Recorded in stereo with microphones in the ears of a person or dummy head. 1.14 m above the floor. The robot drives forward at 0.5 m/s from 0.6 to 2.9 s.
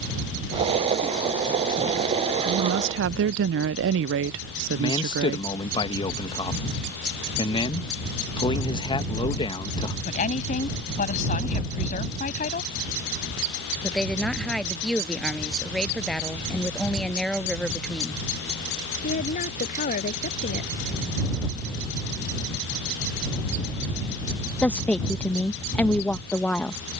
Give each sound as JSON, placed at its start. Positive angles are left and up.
{"t": 2.5, "sound": "a woman speaking", "side_deg": -70}
{"t": 4.8, "sound": "a man speaking", "side_deg": 30}
{"t": 10.1, "sound": "a woman speaking", "side_deg": 35}
{"t": 13.8, "sound": "a woman speaking", "side_deg": 10}
{"t": 19.0, "sound": "a woman speaking", "side_deg": 45}
{"t": 24.6, "sound": "a woman speaking", "side_deg": 15}